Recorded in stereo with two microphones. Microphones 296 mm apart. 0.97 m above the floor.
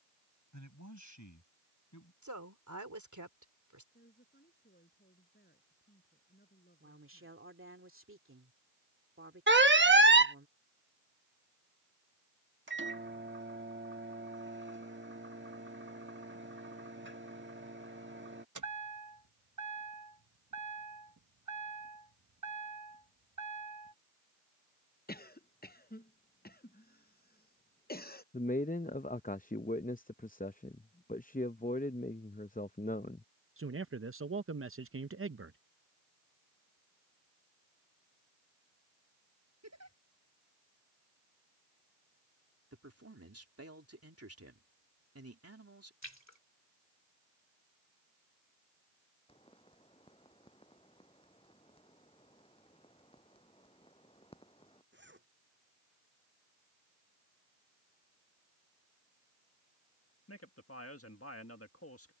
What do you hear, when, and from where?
0.5 s a man speaking: 80° left; by 2.1 s 75° left (ahead or behind)
2.2 s a woman speaking: 75° right (ahead or behind)
3.9 s a woman speaking: 35° left (ahead or behind)
6.8 s a woman speaking: 45° right (ahead or behind)
9.5 s an alarm: 40° right (ahead or behind)
12.7 s a microwave: 40° right (ahead or behind)
18.6 s a chime: 80° right
25.1 s a cough: 30° left (ahead or behind)
28.3 s a man speaking: 30° left (ahead or behind)
33.6 s a man speaking: 45° right (ahead or behind)
39.6 s a giggle: 60° right (ahead or behind)
42.7 s a man speaking: 55° right (ahead or behind)
46.0 s a splash: 65° left (ahead or behind)
49.3 s a pop: 20° left (ahead or behind)
54.9 s a zipper: 40° right (ahead or behind)
60.3 s a man speaking: 50° left (ahead or behind)